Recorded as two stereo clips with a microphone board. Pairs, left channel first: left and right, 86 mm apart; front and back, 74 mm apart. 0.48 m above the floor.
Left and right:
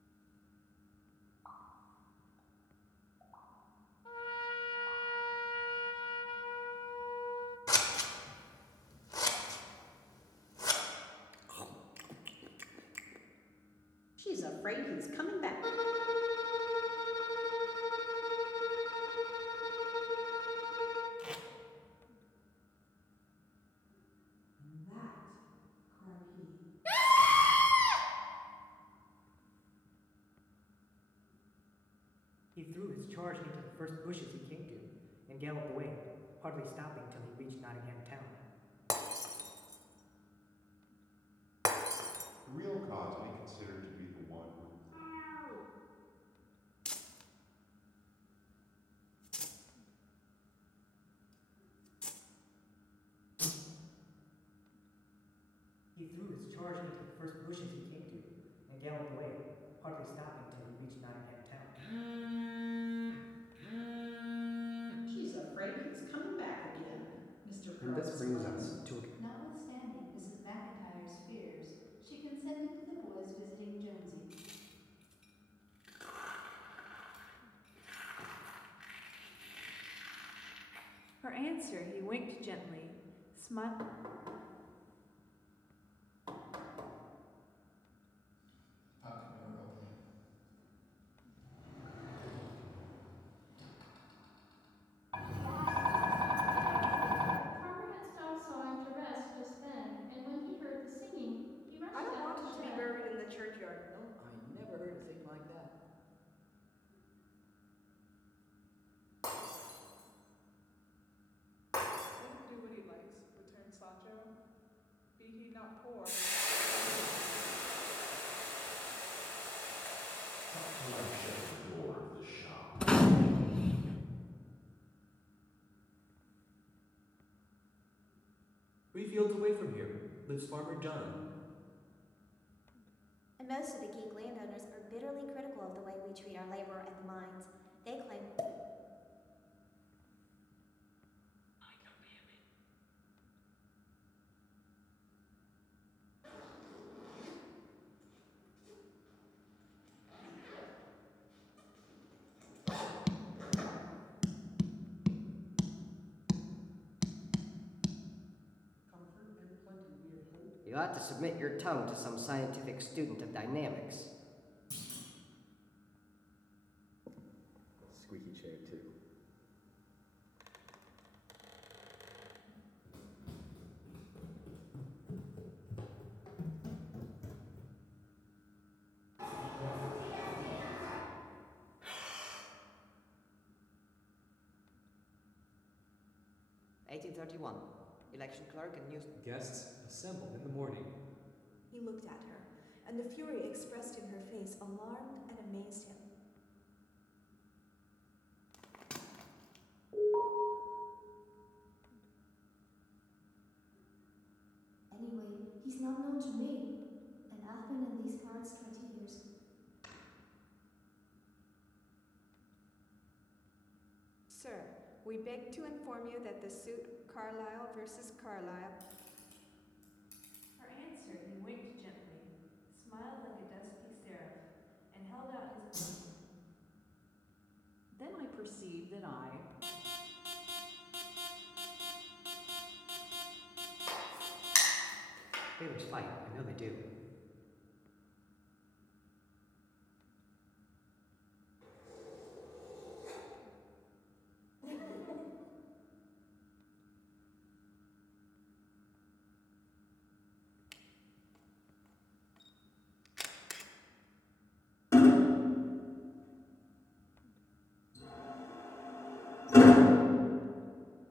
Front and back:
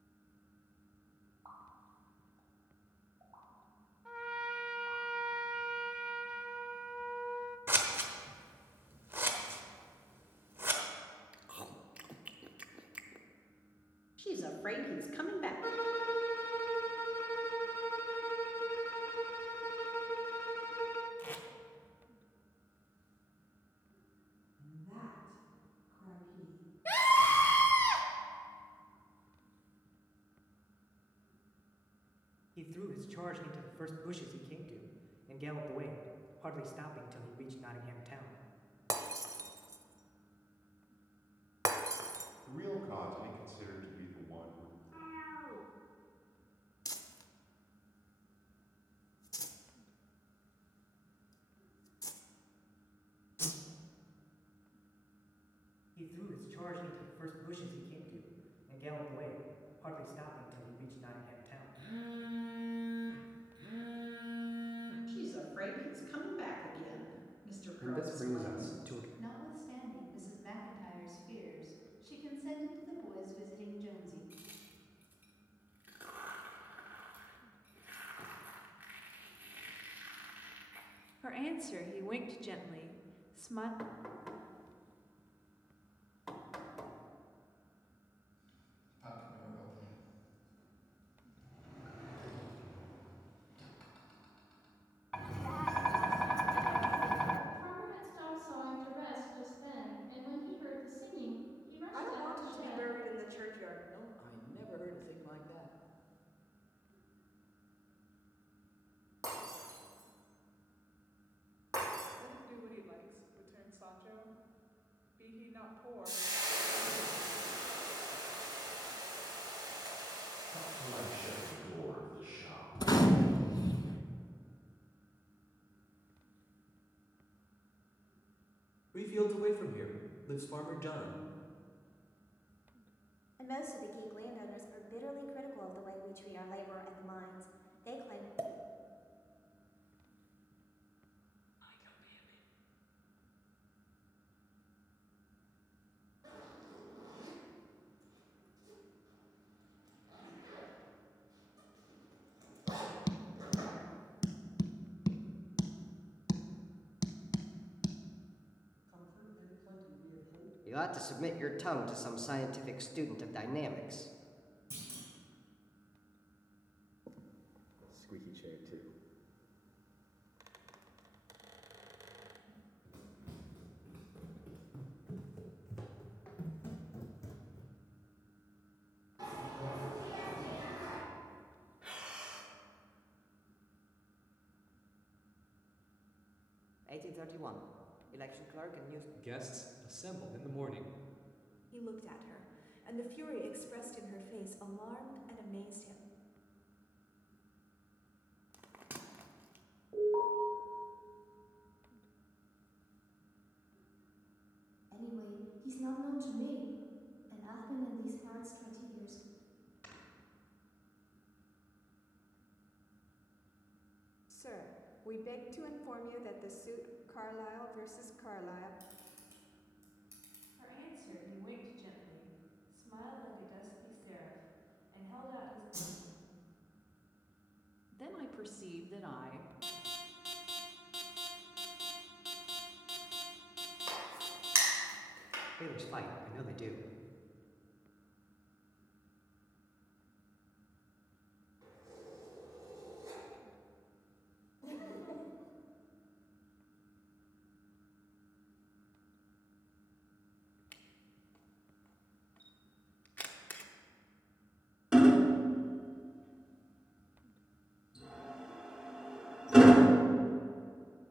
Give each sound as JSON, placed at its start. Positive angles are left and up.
{"t": 1.4, "sound": "a pop", "azimuth_deg": 165, "distance_m": 2.0}
{"t": 4.0, "sound": "a trumpet", "azimuth_deg": 100, "distance_m": 0.5}
{"t": 7.7, "sound": "scissors", "azimuth_deg": 125, "distance_m": 1.0}
{"t": 11.3, "sound": "chewing", "azimuth_deg": -125, "distance_m": 0.6}
{"t": 14.2, "sound": "a woman speaking", "azimuth_deg": 60, "distance_m": 1.2}
{"t": 15.6, "sound": "a violin", "azimuth_deg": 50, "distance_m": 0.7}
{"t": 21.2, "sound": "tape being pulled", "azimuth_deg": -25, "distance_m": 0.8}
{"t": 24.6, "sound": "a woman speaking", "azimuth_deg": 125, "distance_m": 4.0}
{"t": 26.9, "sound": "a scream", "azimuth_deg": 40, "distance_m": 1.2}
{"t": 32.6, "sound": "a man speaking", "azimuth_deg": -105, "distance_m": 1.3}
{"t": 38.9, "sound": "breaking glass", "azimuth_deg": -135, "distance_m": 0.7}
{"t": 42.5, "sound": "a man speaking", "azimuth_deg": -125, "distance_m": 2.5}
{"t": 44.8, "sound": "a cat meowing", "azimuth_deg": 65, "distance_m": 2.5}
{"t": 46.9, "sound": "crumpling", "azimuth_deg": 15, "distance_m": 0.6}
{"t": 53.4, "sound": "a whoosh", "azimuth_deg": 30, "distance_m": 0.6}
{"t": 56.0, "sound": "a man speaking", "azimuth_deg": 65, "distance_m": 3.0}
{"t": 61.8, "sound": "a phone buzzing", "azimuth_deg": -175, "distance_m": 1.8}
{"t": 65.1, "sound": "a woman speaking", "azimuth_deg": 90, "distance_m": 4.0}
{"t": 67.8, "sound": "a man speaking", "azimuth_deg": 140, "distance_m": 0.8}
{"t": 69.2, "sound": "a woman speaking", "azimuth_deg": 90, "distance_m": 4.0}
{"t": 74.3, "sound": "a crack", "azimuth_deg": -160, "distance_m": 1.2}
{"t": 81.2, "sound": "a woman speaking", "azimuth_deg": 80, "distance_m": 0.8}
{"t": 83.8, "sound": "knocking", "azimuth_deg": -90, "distance_m": 1.0}
{"t": 88.4, "sound": "a sliding door", "azimuth_deg": 80, "distance_m": 3.0}
{"t": 95.1, "sound": "tapping", "azimuth_deg": -80, "distance_m": 0.9}
{"t": 97.5, "sound": "a woman speaking", "azimuth_deg": -140, "distance_m": 3.0}
{"t": 101.9, "sound": "a woman speaking", "azimuth_deg": 155, "distance_m": 1.5}
{"t": 103.9, "sound": "a man speaking", "azimuth_deg": -45, "distance_m": 1.5}
{"t": 109.2, "sound": "breaking glass", "azimuth_deg": 135, "distance_m": 4.0}
{"t": 112.2, "sound": "a woman speaking", "azimuth_deg": 125, "distance_m": 1.7}
{"t": 116.0, "sound": "frying", "azimuth_deg": 155, "distance_m": 2.0}
{"t": 120.5, "sound": "a man speaking", "azimuth_deg": 115, "distance_m": 2.5}
{"t": 122.8, "sound": "a gunshot", "azimuth_deg": 10, "distance_m": 0.7}
{"t": 128.9, "sound": "a man speaking", "azimuth_deg": -35, "distance_m": 1.6}
{"t": 133.4, "sound": "a woman speaking", "azimuth_deg": 0, "distance_m": 1.3}
{"t": 138.4, "sound": "a pop", "azimuth_deg": 125, "distance_m": 0.9}
{"t": 141.6, "sound": "whispering", "azimuth_deg": 25, "distance_m": 1.2}
{"t": 146.2, "sound": "a zipper", "azimuth_deg": 170, "distance_m": 2.5}
{"t": 152.7, "sound": "tapping", "azimuth_deg": -10, "distance_m": 0.5}
{"t": 158.8, "sound": "a woman speaking", "azimuth_deg": -160, "distance_m": 2.5}
{"t": 160.7, "sound": "a man speaking", "azimuth_deg": -60, "distance_m": 0.8}
{"t": 164.7, "sound": "a clunk", "azimuth_deg": 130, "distance_m": 3.5}
{"t": 167.1, "sound": "a squeak", "azimuth_deg": -140, "distance_m": 0.6}
{"t": 172.5, "sound": "running footsteps", "azimuth_deg": 130, "distance_m": 3.0}
{"t": 179.2, "sound": "a bell", "azimuth_deg": -145, "distance_m": 4.0}
{"t": 181.8, "sound": "breathing", "azimuth_deg": -140, "distance_m": 1.1}
{"t": 186.9, "sound": "a man speaking", "azimuth_deg": 170, "distance_m": 0.8}
{"t": 189.2, "sound": "a man speaking", "azimuth_deg": -105, "distance_m": 1.1}
{"t": 191.7, "sound": "a woman speaking", "azimuth_deg": 60, "distance_m": 1.2}
{"t": 198.5, "sound": "a bell", "azimuth_deg": 155, "distance_m": 0.7}
{"t": 199.9, "sound": "an alarm", "azimuth_deg": -150, "distance_m": 2.5}
{"t": 204.9, "sound": "a woman speaking", "azimuth_deg": -130, "distance_m": 3.0}
{"t": 209.8, "sound": "snoring", "azimuth_deg": 65, "distance_m": 2.0}
{"t": 214.3, "sound": "a woman speaking", "azimuth_deg": 0, "distance_m": 0.8}
{"t": 218.8, "sound": "a camera shutter", "azimuth_deg": 140, "distance_m": 3.0}
{"t": 220.6, "sound": "a woman speaking", "azimuth_deg": 155, "distance_m": 3.0}
{"t": 225.7, "sound": "a whoosh", "azimuth_deg": 130, "distance_m": 2.5}
{"t": 227.9, "sound": "a woman speaking", "azimuth_deg": -95, "distance_m": 0.7}
{"t": 229.6, "sound": "an alarm", "azimuth_deg": -105, "distance_m": 1.5}
{"t": 233.9, "sound": "a crack", "azimuth_deg": 140, "distance_m": 2.5}
{"t": 235.6, "sound": "a man speaking", "azimuth_deg": -60, "distance_m": 1.2}
{"t": 241.6, "sound": "keys jangling", "azimuth_deg": 140, "distance_m": 3.5}
{"t": 244.6, "sound": "laughter", "azimuth_deg": 35, "distance_m": 1.3}
{"t": 250.7, "sound": "a camera shutter", "azimuth_deg": 0, "distance_m": 0.8}
{"t": 254.9, "sound": "hammering", "azimuth_deg": 110, "distance_m": 0.8}